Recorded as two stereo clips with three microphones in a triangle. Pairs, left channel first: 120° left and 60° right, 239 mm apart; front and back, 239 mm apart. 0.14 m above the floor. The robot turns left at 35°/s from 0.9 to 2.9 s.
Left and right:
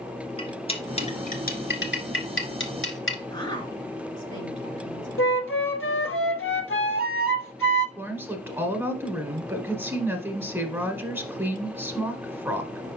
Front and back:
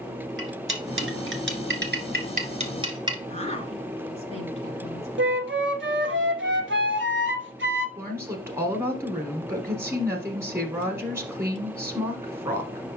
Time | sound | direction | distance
0.4 | cutlery clinking | straight behind | 1.4 m
3.3 | a woman speaking | 55° left | 2 m
5.2 | a flute | 145° left | 0.8 m
8.0 | a woman speaking | 120° right | 1.1 m